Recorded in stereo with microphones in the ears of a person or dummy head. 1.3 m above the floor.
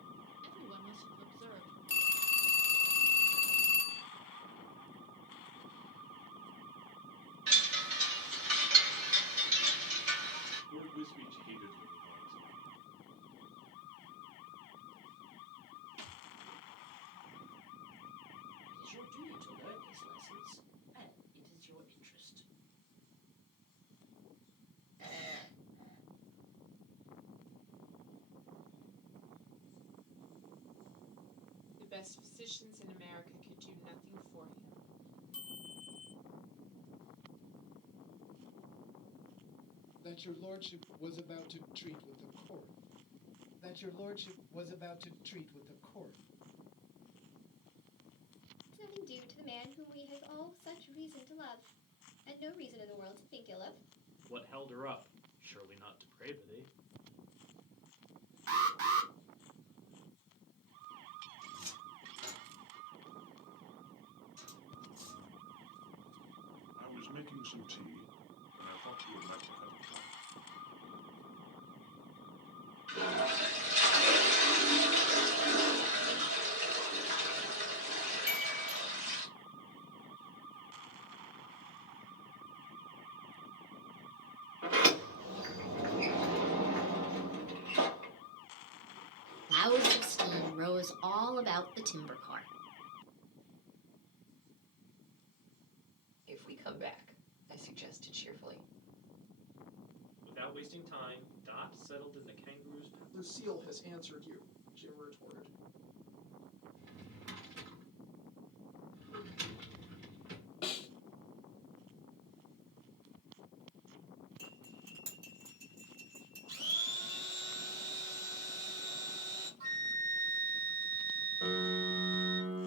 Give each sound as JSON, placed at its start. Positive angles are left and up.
{"t": 0.4, "sound": "a woman speaking", "side_deg": -35, "distance_m": 0.6}
{"t": 1.9, "sound": "a phone ringing", "side_deg": 15, "distance_m": 0.6}
{"t": 7.5, "sound": "a chime", "side_deg": -80, "distance_m": 1.7}
{"t": 10.7, "sound": "a man speaking", "side_deg": -65, "distance_m": 0.9}
{"t": 16.0, "sound": "a thud", "side_deg": -60, "distance_m": 1.7}
{"t": 18.7, "sound": "a man speaking", "side_deg": -85, "distance_m": 1.5}
{"t": 25.0, "sound": "a squeak", "side_deg": -45, "distance_m": 1.2}
{"t": 31.8, "sound": "a woman speaking", "side_deg": -50, "distance_m": 1.5}
{"t": 35.3, "sound": "a chime", "side_deg": 35, "distance_m": 1.1}
{"t": 40.0, "sound": "a man speaking", "side_deg": 30, "distance_m": 0.6}
{"t": 43.6, "sound": "a man speaking", "side_deg": 15, "distance_m": 0.7}
{"t": 48.7, "sound": "a woman speaking", "side_deg": 35, "distance_m": 0.6}
{"t": 54.3, "sound": "a man speaking", "side_deg": -10, "distance_m": 0.6}
{"t": 58.5, "sound": "an alarm", "side_deg": -60, "distance_m": 0.6}
{"t": 61.4, "sound": "a cupboard door", "side_deg": -35, "distance_m": 0.9}
{"t": 66.8, "sound": "a man speaking", "side_deg": -80, "distance_m": 0.9}
{"t": 72.9, "sound": "a toilet flushing", "side_deg": -60, "distance_m": 2.0}
{"t": 78.3, "sound": "a chime", "side_deg": 35, "distance_m": 1.0}
{"t": 84.6, "sound": "a sliding door", "side_deg": -60, "distance_m": 1.4}
{"t": 89.5, "sound": "a woman speaking", "side_deg": -80, "distance_m": 0.6}
{"t": 96.3, "sound": "a woman speaking", "side_deg": -70, "distance_m": 2.5}
{"t": 100.3, "sound": "a man speaking", "side_deg": -55, "distance_m": 2.0}
{"t": 103.1, "sound": "a woman speaking", "side_deg": -60, "distance_m": 1.2}
{"t": 106.8, "sound": "a drawer", "side_deg": -60, "distance_m": 1.2}
{"t": 110.6, "sound": "a snare drum", "side_deg": 35, "distance_m": 0.5}
{"t": 114.4, "sound": "cutlery clinking", "side_deg": -65, "distance_m": 1.7}
{"t": 116.5, "sound": "a blender", "side_deg": -80, "distance_m": 1.3}
{"t": 119.6, "sound": "a flute", "side_deg": -70, "distance_m": 2.5}
{"t": 121.4, "sound": "a piano", "side_deg": -70, "distance_m": 0.9}